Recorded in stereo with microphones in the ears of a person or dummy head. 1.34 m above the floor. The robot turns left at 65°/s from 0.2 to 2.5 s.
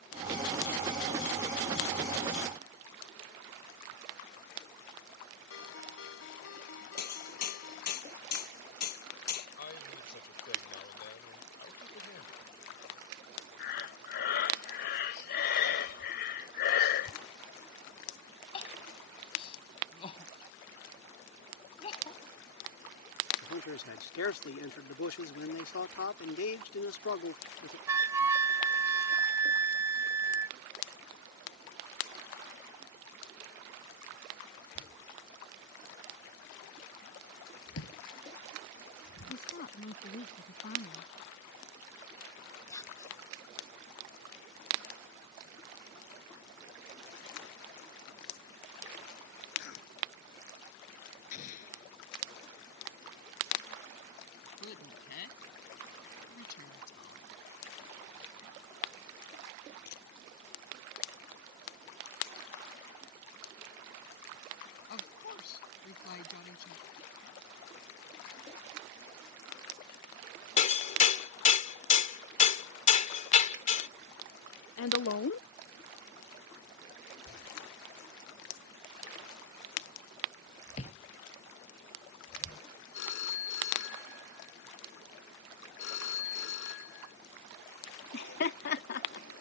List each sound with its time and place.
5.5 s a ringtone: 80° left
7.0 s hammering: 60° left (ahead or behind)
9.6 s a man speaking: 60° left (ahead or behind)
13.6 s breathing: 60° left (ahead or behind)
18.5 s crying: 35° left (ahead or behind)
23.4 s a man speaking: 85° left
27.9 s a flute: 20° right (ahead or behind)
34.8 s a thud: 80° left
39.3 s a woman speaking: 50° left (ahead or behind)
42.7 s whispering: 20° left (ahead or behind)
49.6 s a cough: 65° left (ahead or behind)
51.3 s an explosion: 50° left (ahead or behind)
54.6 s a woman speaking: 55° left (ahead or behind)
59.9 s a camera shutter: 60° left (ahead or behind)
64.9 s a woman speaking: 55° left (ahead or behind)
70.6 s hammering: 45° left (ahead or behind)
74.8 s a woman speaking: 80° left
77.3 s a thud: 40° left (ahead or behind)
82.9 s a phone ringing: 70° left (ahead or behind)
88.1 s laughter: 60° left (ahead or behind)